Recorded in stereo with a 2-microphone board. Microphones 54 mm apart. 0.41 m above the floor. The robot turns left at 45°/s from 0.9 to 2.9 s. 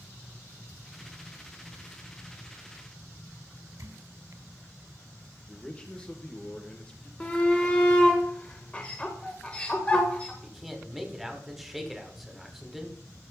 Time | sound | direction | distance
3.8 | a squeak | 65° right (ahead or behind) | 0.6 m
5.4 | a man speaking | 15° left (ahead or behind) | 1.0 m
7.2 | a shout | 20° left (ahead or behind) | 1.1 m
10.4 | a man speaking | 5° right (ahead or behind) | 1.5 m